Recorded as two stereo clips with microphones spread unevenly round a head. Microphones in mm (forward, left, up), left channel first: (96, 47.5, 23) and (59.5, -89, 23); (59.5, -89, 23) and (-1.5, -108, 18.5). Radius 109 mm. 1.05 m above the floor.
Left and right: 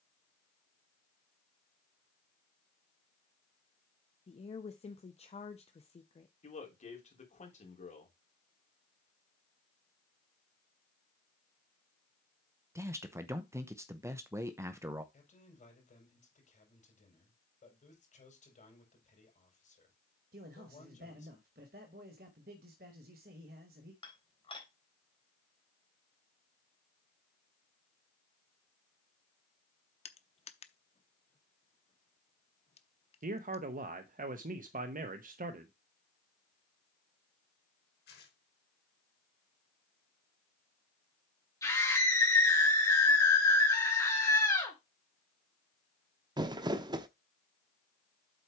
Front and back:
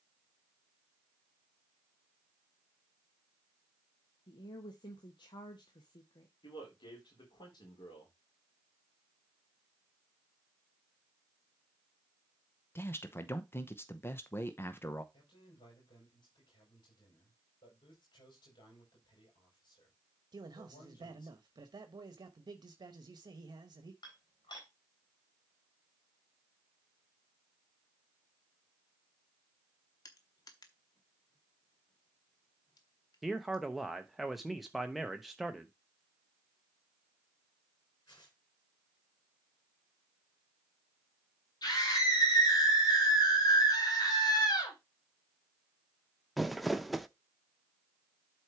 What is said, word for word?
The air was simply charged with secret. He what, gave to the Quentin girl. Dashed if I don't think it's the best way after all. Captain invited them into the cabin to dinner, but Booth chose to dine with the petty officer. Stealing hosses is bad enough, but if that boy has got the big dispatches you say he has, then he... Dear Heart Alive, how his niece by marriage started.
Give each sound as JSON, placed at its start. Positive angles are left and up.
{"t": 4.3, "sound": "a woman speaking", "azimuth_deg": 25, "distance_m": 0.9}
{"t": 6.4, "sound": "a man speaking", "azimuth_deg": 40, "distance_m": 4.0}
{"t": 12.8, "sound": "a man speaking", "azimuth_deg": -35, "distance_m": 0.9}
{"t": 15.1, "sound": "a man speaking", "azimuth_deg": 40, "distance_m": 5.0}
{"t": 20.3, "sound": "a man speaking", "azimuth_deg": -150, "distance_m": 1.0}
{"t": 24.0, "sound": "dishes clattering", "azimuth_deg": 20, "distance_m": 3.5}
{"t": 30.1, "sound": "crushing", "azimuth_deg": 35, "distance_m": 0.8}
{"t": 33.2, "sound": "a man speaking", "azimuth_deg": -75, "distance_m": 0.9}
{"t": 38.1, "sound": "tearing paper", "azimuth_deg": 90, "distance_m": 4.0}
{"t": 41.6, "sound": "a scream", "azimuth_deg": 5, "distance_m": 2.5}
{"t": 46.4, "sound": "crumpling", "azimuth_deg": -70, "distance_m": 0.6}